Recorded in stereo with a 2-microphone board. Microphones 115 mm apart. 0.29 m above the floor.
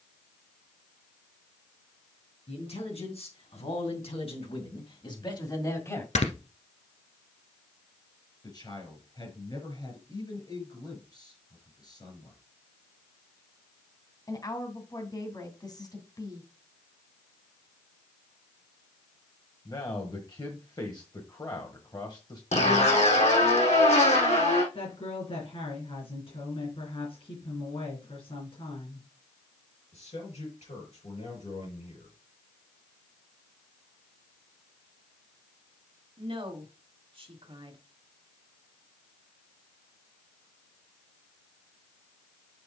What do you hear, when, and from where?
2.5 s a man speaking: 60° left (ahead or behind), 3.5 m; by 6.0 s 25° left (ahead or behind), 2 m
6.2 s snoring: 75° left (ahead or behind), 1.4 m
8.4 s a man speaking: 35° left (ahead or behind), 4 m
14.3 s a woman speaking: 35° left (ahead or behind), 2.5 m
19.6 s a man speaking: 35° left (ahead or behind), 1.4 m
22.5 s a zipper: 80° left, 4 m
24.7 s a woman speaking: 50° left (ahead or behind), 3.5 m
29.9 s a man speaking: 65° left (ahead or behind), 5.5 m
36.2 s a woman speaking: 50° right (ahead or behind), 1.6 m